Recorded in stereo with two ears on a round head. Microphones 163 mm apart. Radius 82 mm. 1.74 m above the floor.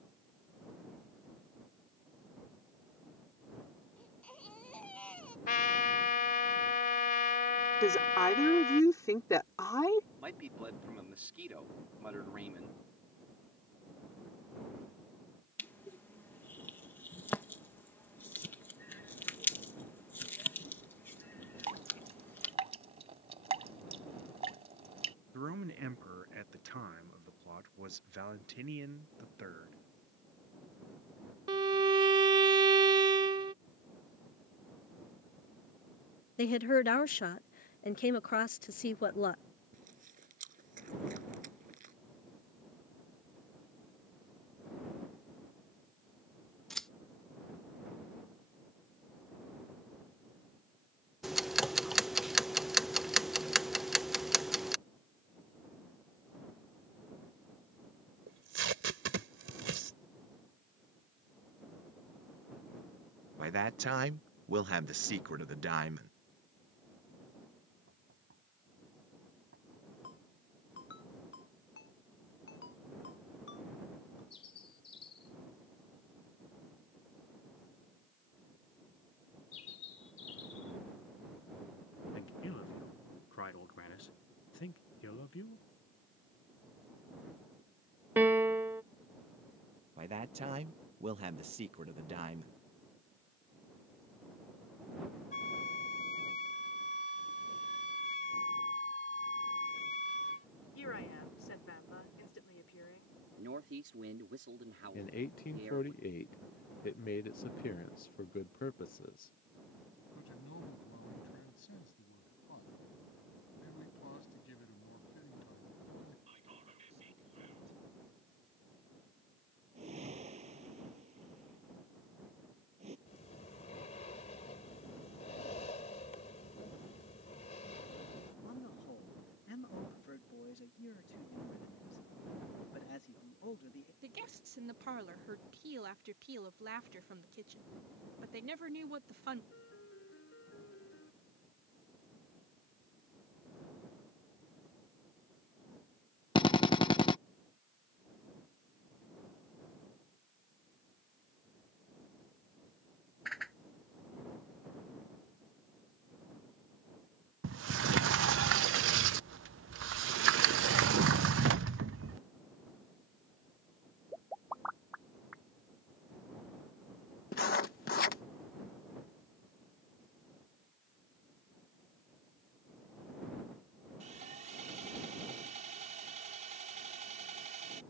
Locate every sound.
4.0 s a baby crying: 5° left (ahead or behind)
5.5 s a trumpet: 50° left (ahead or behind)
7.8 s a woman speaking: 20° left (ahead or behind)
10.2 s a man speaking: 10° right (ahead or behind)
15.6 s crushing: 10° left (ahead or behind)
21.7 s dripping: 35° right (ahead or behind)
25.3 s a man speaking: 60° right (ahead or behind)
31.5 s a violin: 25° right (ahead or behind)
36.4 s a woman speaking: 50° left (ahead or behind)
39.7 s chewing: 50° right (ahead or behind)
46.7 s scissors: 5° left (ahead or behind)
51.2 s ticking: centre (ahead or behind)
58.3 s tape being pulled: 75° right (ahead or behind)
63.4 s a man speaking: 65° right (ahead or behind)
67.9 s knocking: 65° right (ahead or behind)
70.0 s a ringtone: 65° left (ahead or behind)
74.3 s a bird: 30° left (ahead or behind)
79.5 s a bird: 40° left (ahead or behind)
82.1 s a man speaking: 70° left (ahead or behind)
88.2 s a piano: 10° right (ahead or behind)
90.0 s a man speaking: 30° right (ahead or behind)
95.3 s a flute: 45° left (ahead or behind)
100.8 s a woman speaking: 85° left
103.4 s a man speaking: 60° right (ahead or behind)
104.9 s a man speaking: 50° left (ahead or behind)
110.2 s a man speaking: 85° left
116.3 s whispering: 40° right (ahead or behind)
119.8 s a whoosh: 40° right (ahead or behind)
123.1 s breathing: 35° left (ahead or behind)
128.4 s a man speaking: 70° left (ahead or behind)
134.0 s a woman speaking: 60° right (ahead or behind)
139.5 s a piano: 75° left (ahead or behind)
146.3 s a drill: 25° left (ahead or behind)
153.2 s a whoosh: centre (ahead or behind)
157.4 s a sliding door: 75° right (ahead or behind)
164.1 s a pop: centre (ahead or behind)
167.3 s writing: 50° left (ahead or behind)
174.0 s sawing: 45° right (ahead or behind)